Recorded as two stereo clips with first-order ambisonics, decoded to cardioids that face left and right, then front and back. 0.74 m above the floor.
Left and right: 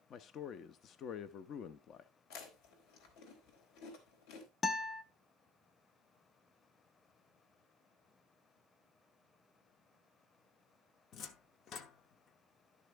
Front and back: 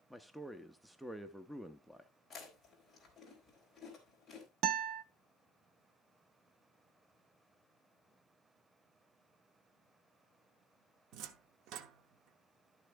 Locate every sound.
0.1 s a man speaking: 95° left, 0.5 m
2.3 s chewing: 85° left, 3.5 m
4.6 s a guitar: 160° left, 0.6 m
11.1 s a cupboard door: 145° left, 0.8 m